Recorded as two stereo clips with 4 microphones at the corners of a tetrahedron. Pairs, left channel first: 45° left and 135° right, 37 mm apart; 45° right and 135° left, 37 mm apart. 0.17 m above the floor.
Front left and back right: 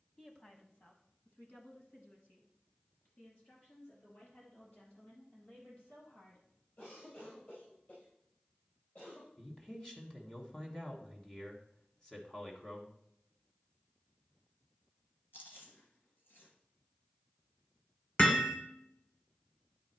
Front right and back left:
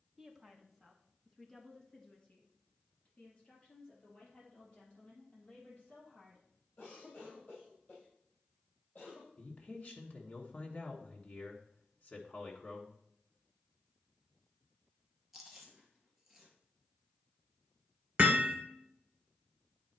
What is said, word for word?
He applied himself, with redoubled assiduity, to the instructions of the white-headed old gentleman, and labored so hard. Be patient and you'll find out, my dear, said Polychrome.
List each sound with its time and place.
0.2 s a woman speaking: 90° left, 1.3 m; by 6.4 s 15° left, 5.5 m
6.8 s a cough: straight ahead, 4 m
9.4 s a man speaking: 15° right, 1.3 m
15.3 s chewing: 55° left, 1.7 m
18.2 s hammering: 90° left, 1.9 m